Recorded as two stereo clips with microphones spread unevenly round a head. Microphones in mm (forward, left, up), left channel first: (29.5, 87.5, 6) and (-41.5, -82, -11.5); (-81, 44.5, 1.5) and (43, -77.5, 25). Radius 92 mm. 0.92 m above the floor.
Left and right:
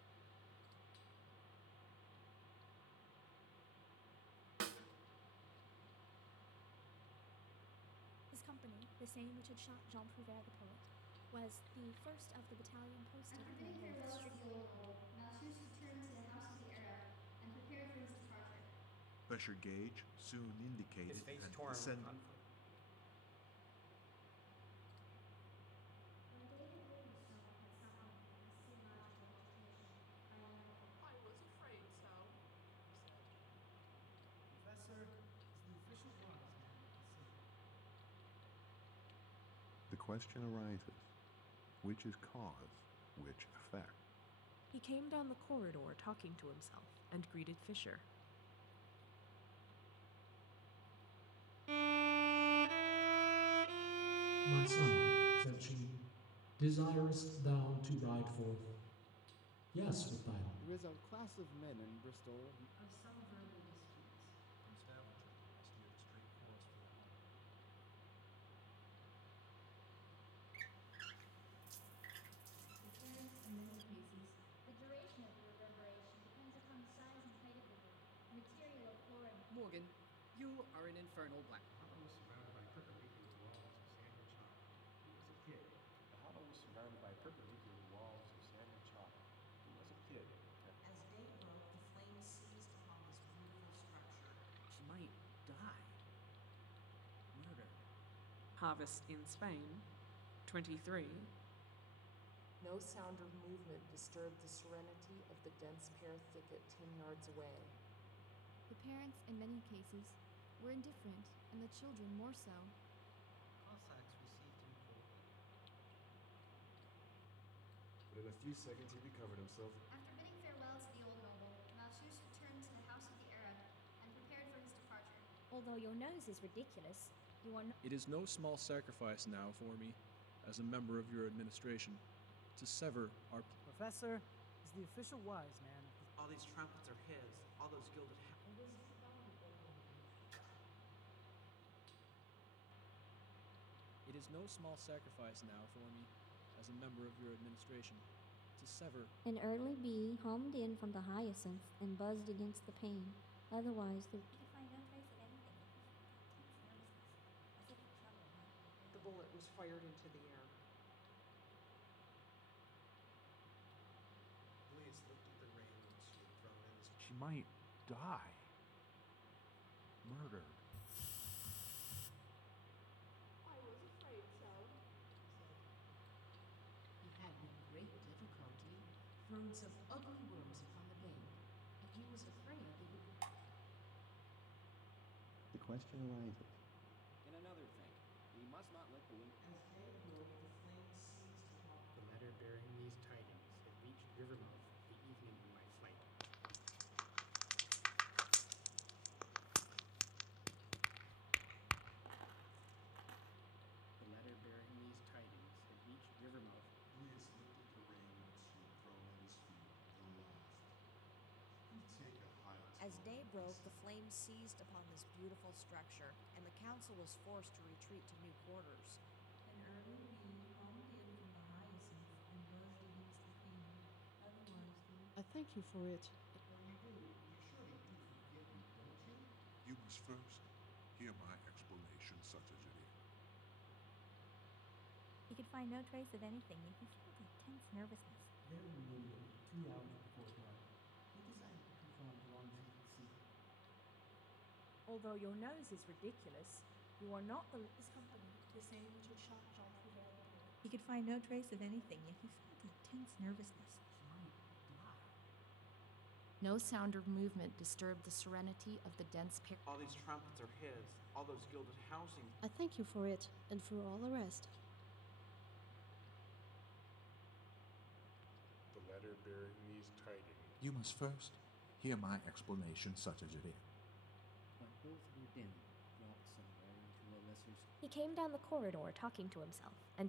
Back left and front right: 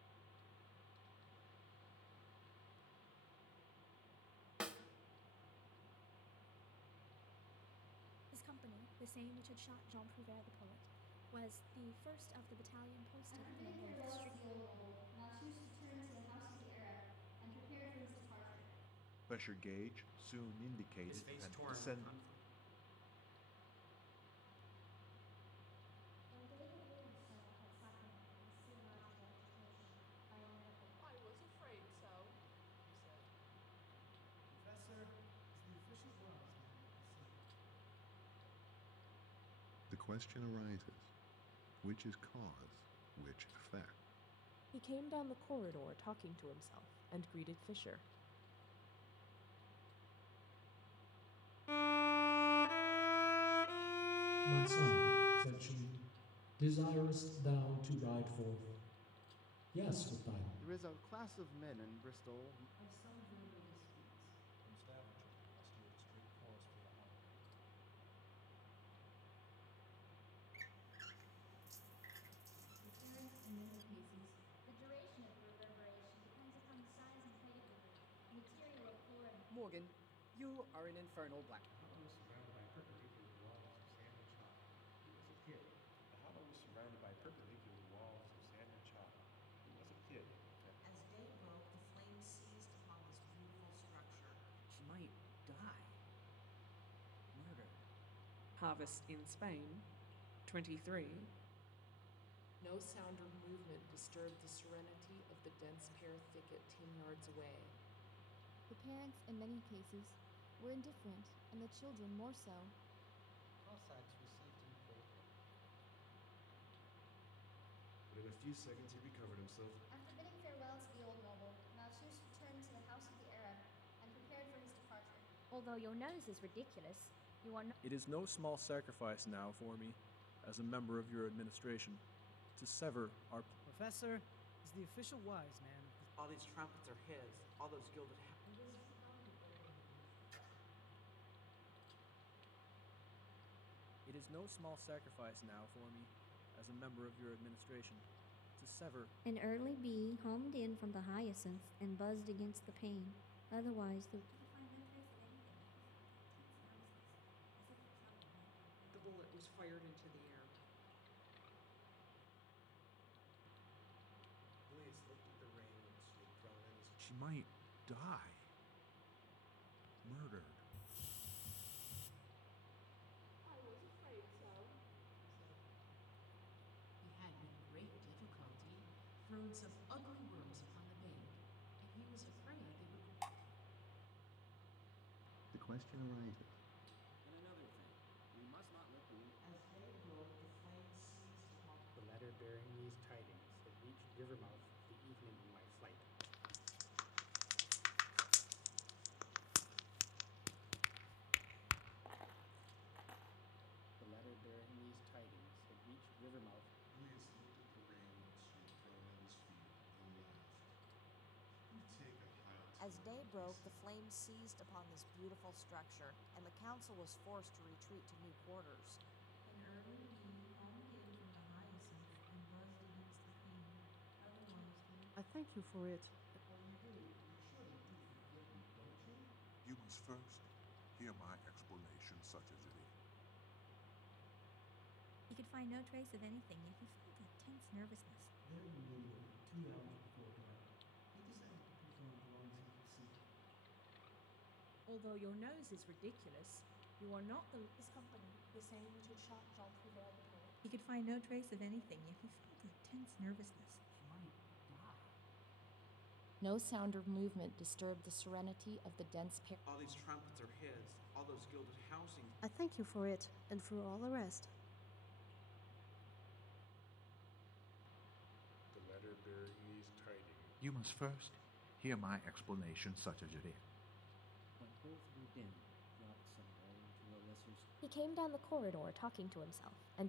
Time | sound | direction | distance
4.6 | a snare drum | 125° right | 1.4 m
8.3 | a woman speaking | 80° right | 0.9 m
13.3 | a woman speaking | 20° left | 7.5 m
19.3 | a man speaking | 55° left | 0.9 m
21.1 | a man speaking | 30° right | 3.5 m
26.3 | a woman speaking | 30° left | 7.5 m
31.0 | a woman speaking | 45° left | 3.5 m
34.5 | a man speaking | 75° right | 6.5 m
39.9 | a man speaking | 10° right | 0.6 m
44.7 | a woman speaking | 70° left | 0.5 m
51.7 | a violin | 155° right | 0.5 m
54.5 | a man speaking | 85° left | 5 m
60.6 | a man speaking | 75° left | 0.7 m
62.8 | a woman speaking | 75° left | 9.5 m
64.6 | a man speaking | 95° right | 5.5 m
70.5 | a squeak | 120° right | 0.5 m
72.8 | a woman speaking | 55° right | 9.5 m
74.7 | a woman speaking | 105° left | 5 m
79.5 | a man speaking | 120° right | 1.3 m
81.7 | a man speaking | 80° right | 8 m
86.1 | a man speaking | straight behind | 5 m
90.8 | a woman speaking | 100° left | 8 m
94.7 | a man speaking | 80° right | 1.6 m
98.6 | a woman speaking | 85° right | 1.1 m
102.6 | a woman speaking | 175° left | 3 m
108.7 | a woman speaking | 115° right | 0.7 m
113.6 | a man speaking | 110° right | 4 m
118.1 | a man speaking | 145° left | 2.5 m
119.9 | a woman speaking | 65° left | 4 m
125.5 | a man speaking | 50° left | 0.8 m
127.8 | a man speaking | 150° right | 0.6 m
133.7 | a man speaking | 145° left | 0.5 m
136.2 | a woman speaking | 125° right | 3 m
138.4 | a woman speaking | 115° left | 4.5 m
140.3 | a splash | 80° right | 6.5 m
144.1 | a man speaking | 125° right | 0.7 m
149.2 | a woman speaking | 130° left | 1.0 m
154.3 | a woman speaking | 25° right | 6.5 m
158.9 | a woman speaking | 10° right | 3 m
164.7 | a man speaking | 35° left | 3 m
167.0 | a man speaking | 15° right | 0.5 m
170.7 | a hiss | 80° left | 1.0 m
173.4 | a woman speaking | 10° left | 3 m
177.0 | a woman speaking | 115° left | 7.5 m
183.2 | dripping | 130° right | 2 m
185.5 | a man speaking | 55° right | 1.1 m
187.2 | a man speaking | 25° right | 1.7 m
189.4 | a woman speaking | 35° left | 8 m
192.0 | a man speaking | 120° right | 3.5 m
196.2 | a crack | 150° left | 0.8 m
202.1 | a dropped coin | 120° right | 3 m
204.0 | a man speaking | 75° left | 1.8 m
206.9 | a man speaking | 5° right | 7 m
212.8 | a woman speaking | 90° left | 0.7 m
219.5 | a woman speaking | 105° left | 7 m
225.2 | a woman speaking | 35° left | 0.6 m
226.5 | a man speaking | 20° left | 4.5 m
229.6 | a man speaking | 155° right | 1.7 m
235.3 | a woman speaking | 35° right | 0.6 m
238.4 | a man speaking | 35° right | 6.5 m
244.9 | a man speaking | 15° right | 1.1 m
247.8 | a woman speaking | 150° right | 5.5 m
250.6 | a woman speaking | 75° right | 1.3 m
253.9 | a man speaking | 125° right | 6.5 m
256.4 | a woman speaking | 110° right | 0.6 m
259.7 | a woman speaking | 150° left | 3 m
262.4 | a woman speaking | 160° right | 0.5 m
268.7 | a man speaking | 155° left | 3.5 m
270.6 | a man speaking | 45° left | 0.8 m
274.6 | a man speaking | 15° left | 1.5 m
277.8 | a woman speaking | 165° left | 0.8 m